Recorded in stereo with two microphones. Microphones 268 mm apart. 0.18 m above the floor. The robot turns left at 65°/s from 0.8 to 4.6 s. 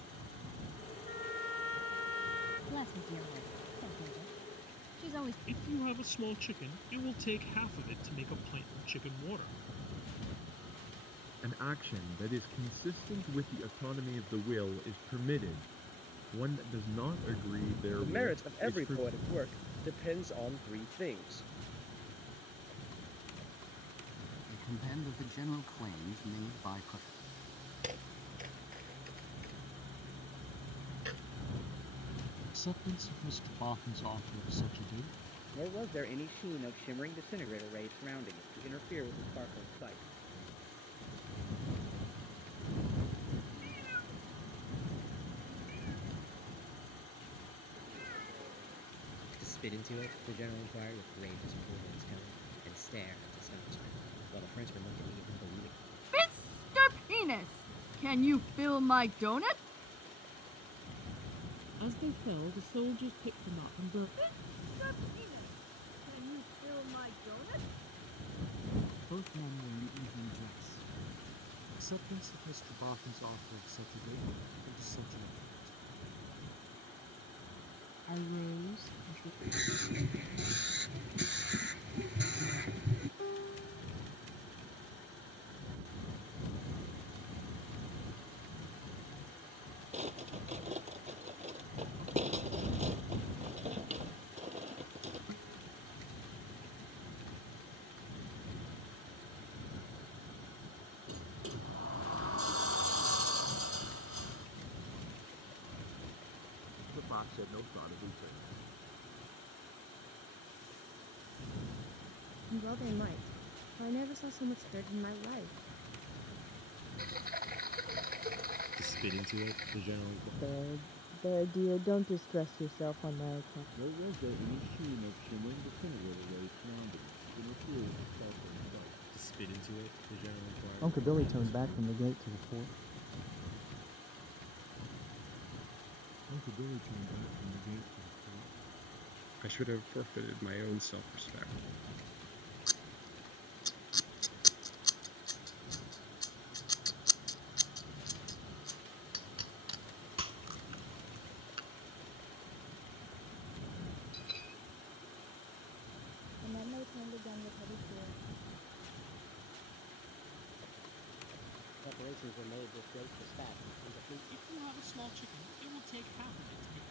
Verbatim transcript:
Bless her dear heart. Poor Bridget. She's always... If you have a small chicken, it will take half of it to make a pint of chicken water. An action that is consistent with the autonomy of the will is permitted. One that does not agree therewith. The merit of every poetic work depends on three things. A compend of the general claims made by... Acceptance of Mister Botham's offer of such a date. Nor was there any sheen of shimmering disintegrator rays surrounding it to interfere with the sparkling sight. To spit into it, the General inquired with grave disapproval in his tone, and stare in astonishment, while the Frenchman looked at me unbelievingly. Mister Penis! Can you fill my donut? As they fell, the soldiers picked them up and broke. Mister Penis! Can you fill my donut? Both men were in evening dress. Acceptance of Mister Botham's offer of such a date and such an effect. I rose and took... The fox had no thought of returning. And well they might, for I never saw so much dirt in my life. To spit into it, the General... There, there, dear, don't distress yourself on my account. Nor was there any sheen of shimmering disintegrator rays surrounding it to interfere with the sparkling sight. To spit into it, the General inquired... Uncle Billy turned back from the gate to the fort. Uncle Billy turned back from the gate to the fort. I should have forfeited my own self-respect. And then they turned again with heavy cheering. Preparations were made with great dispatch, and the fleet... If you have a small chicken, it will take half of it to make...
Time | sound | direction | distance
1.1 | a trumpet | 145° left | ?
2.7 | a woman speaking | 25° left (ahead or behind) | ?
5.5 | a man speaking | 30° left (ahead or behind) | ?
11.4 | a man speaking | 5° right (ahead or behind) | ?
18.0 | a man speaking | centre (ahead or behind) | ?
24.5 | a man speaking | 15° left (ahead or behind) | ?
27.2 | footsteps | 25° right (ahead or behind) | ?
32.4 | a man speaking | 20° left (ahead or behind) | ?
35.5 | a man speaking | 5° left (ahead or behind) | ?
43.6 | a cat meowing | 35° right (ahead or behind) | ?
49.4 | a man speaking | 35° left (ahead or behind) | ?
56.1 | a shout | 5° right (ahead or behind) | ?
61.8 | a woman speaking | 55° right (ahead or behind) | ?
64.2 | a shout | 60° right (ahead or behind) | ?
69.1 | a man speaking | 25° left (ahead or behind) | ?
71.7 | a man speaking | 80° right | ?
78.1 | a woman speaking | 40° left (ahead or behind) | ?
79.4 | a scream | 45° right (ahead or behind) | ?
83.2 | a piano | 45° left (ahead or behind) | ?
89.9 | a drawer | 25° right (ahead or behind) | ?
95.3 | a guitar | 80° right | ?
101.1 | a sliding door | 55° right (ahead or behind) | ?
106.9 | a man speaking | 80° right | ?
112.5 | a woman speaking | 40° right (ahead or behind) | ?
117.0 | typing on a keyboard | 35° right (ahead or behind) | ?
118.8 | a man speaking | 70° right (ahead or behind) | ?
120.4 | a woman speaking | 10° left (ahead or behind) | ?
123.8 | a man speaking | 70° right (ahead or behind) | ?
129.1 | a man speaking | 30° left (ahead or behind) | ?
130.8 | a man speaking | 10° right (ahead or behind) | ?
136.3 | a man speaking | 45° right (ahead or behind) | ?
139.4 | a man speaking | 45° right (ahead or behind) | ?
142.7 | scissors | 15° left (ahead or behind) | ?
149.1 | a pop | 20° right (ahead or behind) | ?
154.1 | a bell | 85° right | ?
156.4 | a woman speaking | 35° right (ahead or behind) | ?
161.7 | a man speaking | 30° left (ahead or behind) | ?
164.3 | a man speaking | 25° right (ahead or behind) | ?